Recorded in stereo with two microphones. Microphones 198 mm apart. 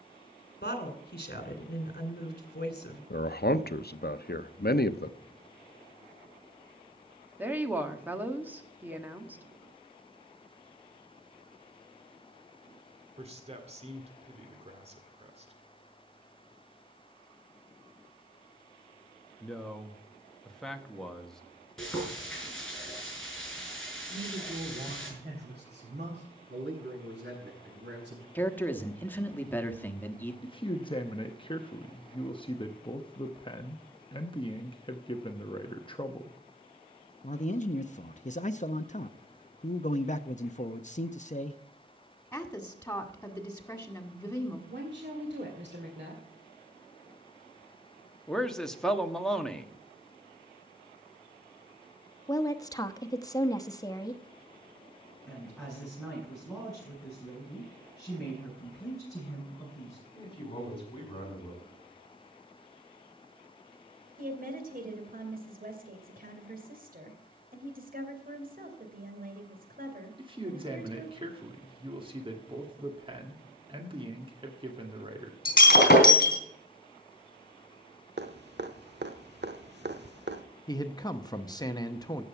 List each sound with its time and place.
0.6 s a woman speaking: 55° left (ahead or behind), 3 m
3.1 s a man speaking: 55° left (ahead or behind), 0.7 m
7.4 s a woman speaking: 10° right (ahead or behind), 1.4 m
13.2 s a man speaking: 30° right (ahead or behind), 2 m
19.4 s a man speaking: 5° left (ahead or behind), 1.3 m
21.8 s frying: 5° left (ahead or behind), 6 m
24.1 s a man speaking: 55° right (ahead or behind), 2.5 m
26.5 s a man speaking: 65° right (ahead or behind), 6.5 m
28.4 s a man speaking: 10° left (ahead or behind), 1.2 m
30.4 s a man speaking: 25° left (ahead or behind), 0.8 m
37.2 s a man speaking: 40° left (ahead or behind), 0.6 m
42.3 s a woman speaking: 10° left (ahead or behind), 1.8 m
44.7 s a woman speaking: 65° right (ahead or behind), 1.9 m
48.3 s a man speaking: 5° left (ahead or behind), 1.2 m
52.3 s a woman speaking: 20° left (ahead or behind), 1.0 m
55.2 s a woman speaking: centre (ahead or behind), 8 m
60.1 s a man speaking: 25° left (ahead or behind), 7.5 m
64.2 s a woman speaking: 45° right (ahead or behind), 2.5 m
70.2 s a man speaking: 25° right (ahead or behind), 2 m
75.5 s breaking glass: 50° left (ahead or behind), 3.5 m
78.2 s dripping: 60° right (ahead or behind), 1.0 m
80.7 s a man speaking: 20° left (ahead or behind), 0.8 m